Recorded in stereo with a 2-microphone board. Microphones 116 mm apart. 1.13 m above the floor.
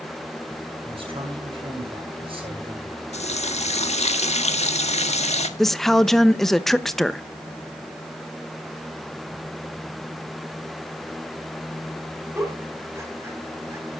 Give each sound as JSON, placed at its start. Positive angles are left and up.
{"t": 0.8, "sound": "a man speaking", "side_deg": -45, "distance_m": 7.0}
{"t": 3.1, "sound": "a running tap", "side_deg": 65, "distance_m": 1.5}
{"t": 5.6, "sound": "a woman speaking", "side_deg": 5, "distance_m": 0.9}
{"t": 12.3, "sound": "a giggle", "side_deg": -20, "distance_m": 3.5}